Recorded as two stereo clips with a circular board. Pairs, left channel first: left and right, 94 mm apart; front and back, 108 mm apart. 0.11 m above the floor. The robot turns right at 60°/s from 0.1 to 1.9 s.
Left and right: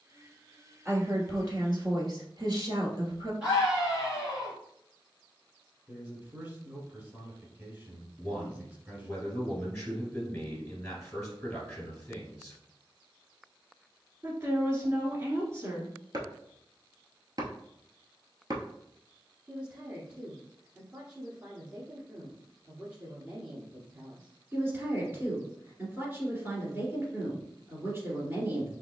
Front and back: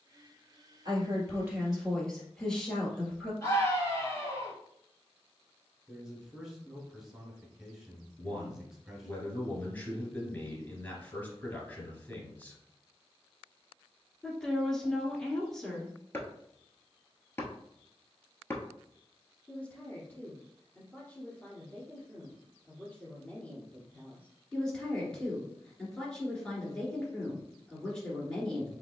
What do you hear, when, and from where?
0.8 s a woman speaking: 145° right, 1.8 m; by 3.3 s 80° right, 1.8 m
3.4 s a scream: 10° right, 1.5 m
5.9 s a man speaking: 105° right, 1.6 m
8.2 s a man speaking: 25° left, 1.7 m
14.2 s a woman speaking: 80° right, 1.2 m
16.1 s chopping: 65° right, 0.9 m
19.5 s a woman speaking: 50° right, 1.6 m
24.5 s a woman speaking: 75° right, 1.8 m